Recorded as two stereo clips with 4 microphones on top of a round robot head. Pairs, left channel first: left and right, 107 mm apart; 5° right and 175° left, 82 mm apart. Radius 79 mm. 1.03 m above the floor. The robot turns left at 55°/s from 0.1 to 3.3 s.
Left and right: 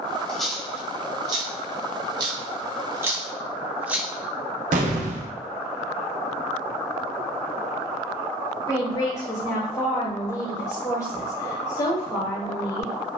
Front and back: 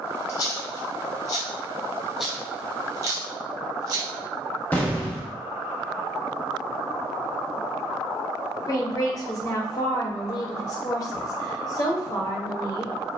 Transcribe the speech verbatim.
Green Breeks was now far in the lead of his forces, so far in the lead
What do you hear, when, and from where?
0.3 s a dropped coin: 10° left, 0.7 m; by 4.1 s 155° right, 0.7 m
4.7 s an explosion: 80° right, 0.7 m
8.7 s a woman speaking: 30° left, 2 m